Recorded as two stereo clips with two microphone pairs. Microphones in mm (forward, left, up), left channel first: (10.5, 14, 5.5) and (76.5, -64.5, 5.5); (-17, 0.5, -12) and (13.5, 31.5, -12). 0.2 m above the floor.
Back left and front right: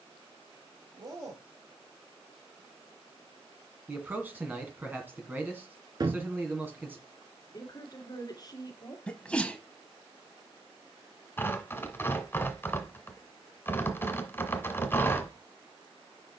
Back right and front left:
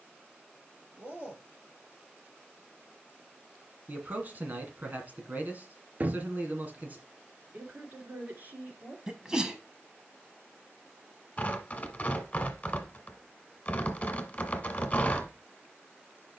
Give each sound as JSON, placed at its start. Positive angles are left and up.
{"t": 1.0, "sound": "a man speaking", "azimuth_deg": -15, "distance_m": 3.5}
{"t": 3.9, "sound": "a man speaking", "azimuth_deg": 15, "distance_m": 2.5}
{"t": 6.0, "sound": "a cupboard door", "azimuth_deg": -5, "distance_m": 0.9}
{"t": 7.5, "sound": "a woman speaking", "azimuth_deg": 85, "distance_m": 2.0}
{"t": 9.1, "sound": "a sneeze", "azimuth_deg": 65, "distance_m": 1.0}
{"t": 11.4, "sound": "tearing paper", "azimuth_deg": -175, "distance_m": 1.4}